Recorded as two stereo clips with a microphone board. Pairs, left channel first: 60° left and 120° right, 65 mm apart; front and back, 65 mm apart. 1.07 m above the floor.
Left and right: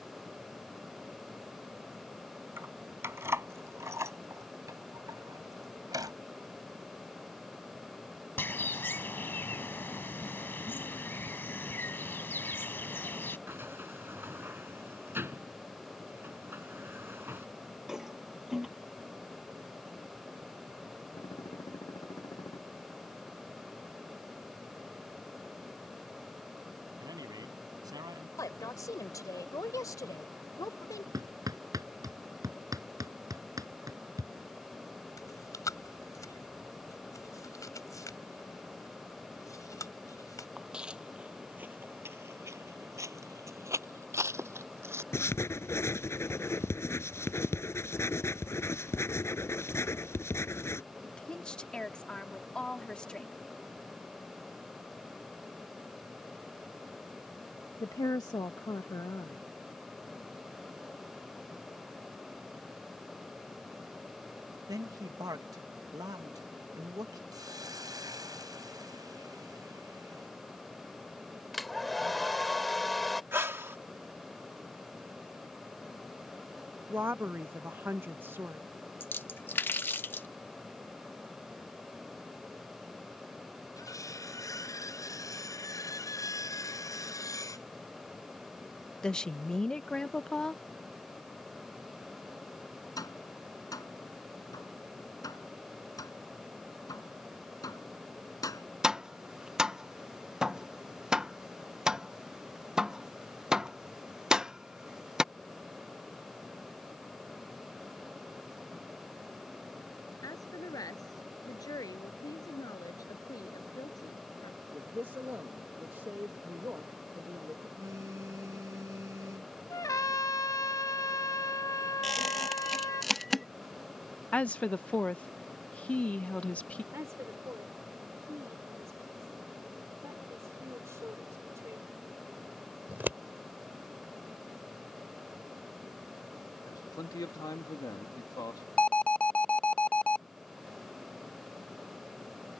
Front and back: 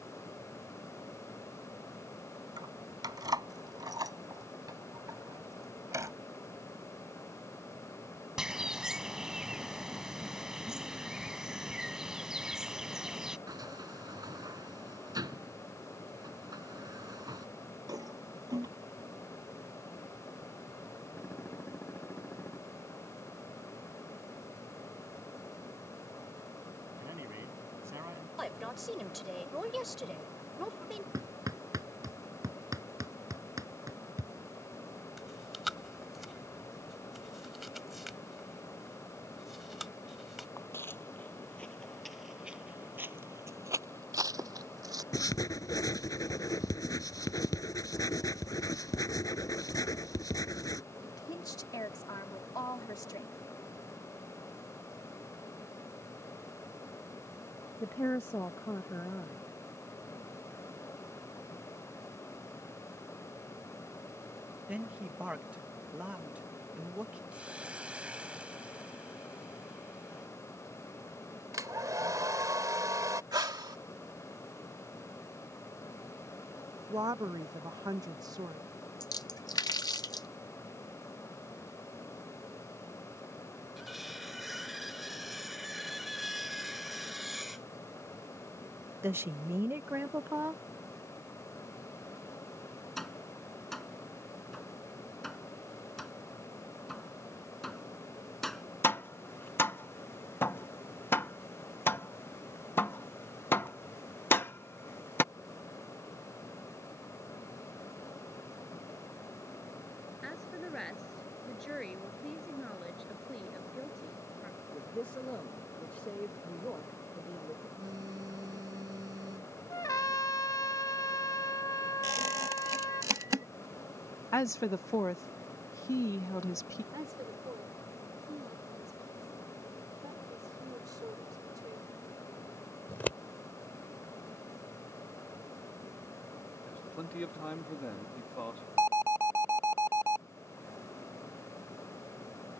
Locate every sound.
2.6 s keys jangling: 175° right; by 6.1 s 140° right
8.4 s a bird: 105° left
13.5 s a sliding door: 175° right
17.9 s a toilet flushing: 155° left
21.2 s a gunshot: 70° left
27.0 s a man speaking: 135° right
28.4 s a woman speaking: 90° left
31.1 s hammering: 145° right
35.2 s chewing: 90° left
40.6 s footsteps: 45° right; by 45.0 s 170° right
45.1 s writing: 15° left
51.0 s a woman speaking: 15° right
57.8 s a woman speaking: 45° left
64.7 s a man speaking: 110° right
67.3 s a hiss: 110° right
71.5 s a hair dryer: 150° left
73.3 s breathing: 175° right
76.9 s a woman speaking: 175° right
79.0 s a splash: 5° left
83.8 s cutlery clinking: 90° left
89.0 s a woman speaking: 135° left
93.0 s tapping: 85° left
98.8 s tapping: 45° right
110.2 s a woman speaking: 85° left
114.6 s a man speaking: 65° right
117.8 s a phone buzzing: 160° right
119.7 s a trumpet: 30° left
122.0 s a squeak: 145° left
124.3 s a woman speaking: 5° right
126.9 s a woman speaking: 165° right
132.9 s scissors: 60° right
136.7 s a man speaking: 60° left
138.8 s an alarm: 130° left